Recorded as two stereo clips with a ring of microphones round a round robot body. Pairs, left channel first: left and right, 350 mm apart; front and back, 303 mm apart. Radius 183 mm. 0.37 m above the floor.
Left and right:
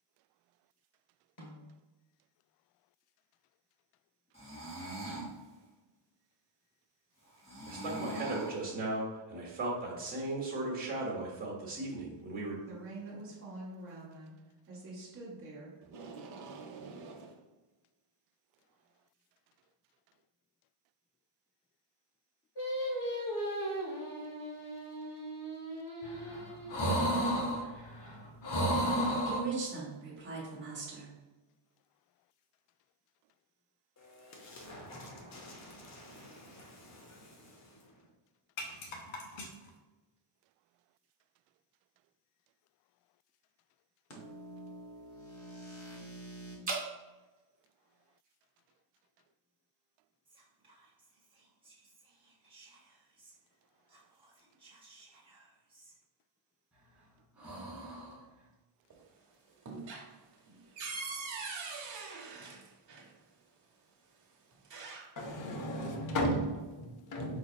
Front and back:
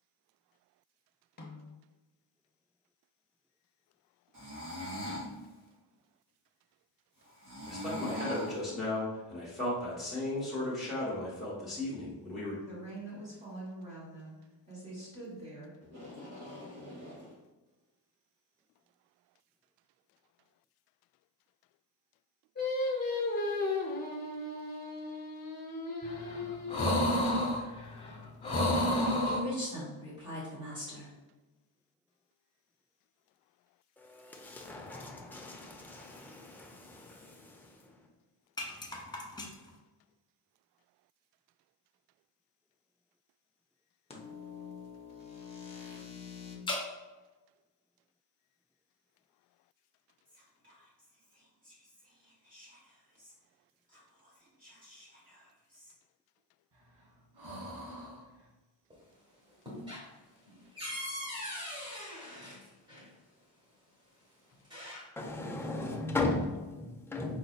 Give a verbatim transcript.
I stuck my head out just now, and I felt that same sort of shadow I felt this evening when we were... The rain that was falling around them as they stood there. Bewitch them, replied the master.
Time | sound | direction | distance
1.4 | a snare drum | 60° left | 1.2 m
4.3 | snoring | 165° left | 1.8 m
7.7 | a man speaking | 90° right | 1.4 m
12.7 | a woman speaking | 120° right | 1.6 m
15.8 | tape being pulled | 125° right | 0.7 m
22.6 | singing | 60° left | 1.2 m
26.0 | breathing | 70° left | 1.1 m
29.2 | a woman speaking | 115° right | 1.5 m
34.0 | an explosion | 85° left | 0.6 m
38.6 | a rattle | 80° left | 0.8 m
44.1 | a microwave | 65° left | 0.9 m
46.7 | dripping | 55° right | 0.9 m
50.2 | whispering | 150° right | 1.4 m
56.7 | breathing | 175° right | 1.1 m
58.9 | a squeak | 105° right | 1.1 m
65.2 | a sliding door | 80° left | 0.5 m